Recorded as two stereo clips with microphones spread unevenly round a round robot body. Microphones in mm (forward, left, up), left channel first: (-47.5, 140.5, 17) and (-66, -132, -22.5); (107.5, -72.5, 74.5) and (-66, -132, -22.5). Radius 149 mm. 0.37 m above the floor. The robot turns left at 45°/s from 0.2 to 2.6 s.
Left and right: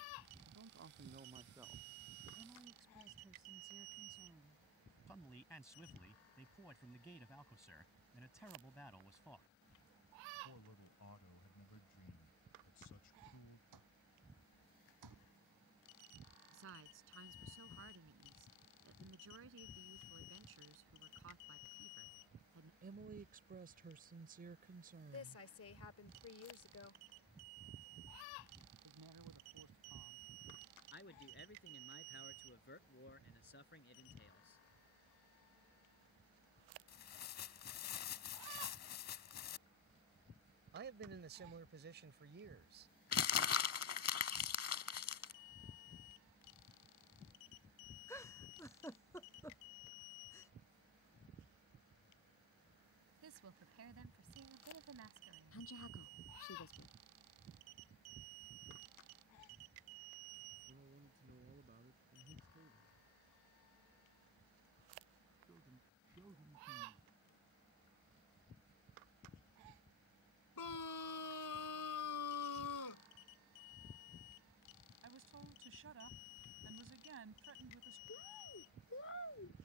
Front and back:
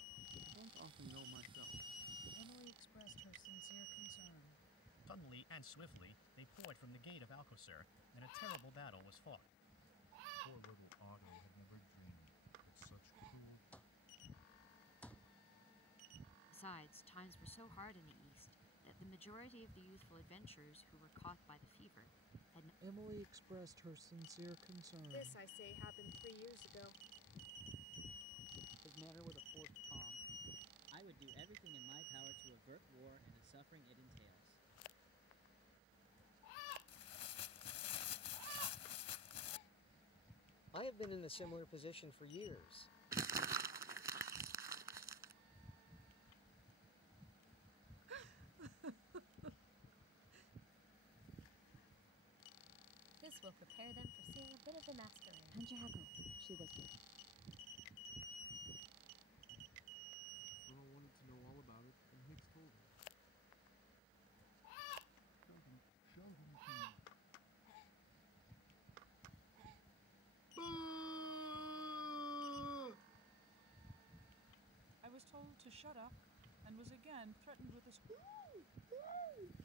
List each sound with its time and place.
0.5 s a man speaking: 120° right; by 1.8 s 175° left
2.4 s a woman speaking: straight ahead; by 4.6 s 10° right
5.1 s a man speaking: straight ahead
10.4 s a man speaking: 50° left
13.7 s an alarm clock: 60° right
16.5 s a woman speaking: 45° right
22.8 s a woman speaking: 135° right
25.1 s a woman speaking: 70° left
28.8 s a man speaking: 60° right
30.9 s a man speaking: 135° left
36.9 s tearing paper: 45° left
40.7 s a man speaking: 60° right
43.1 s crumpling: 125° left
48.1 s a giggle: 165° left
53.2 s a woman speaking: 120° right
55.5 s a woman speaking: 125° left
60.7 s a man speaking: 30° right
65.5 s a man speaking: 10° right
70.6 s a scream: 100° left
75.0 s a woman speaking: 130° right
78.1 s a bird: 130° left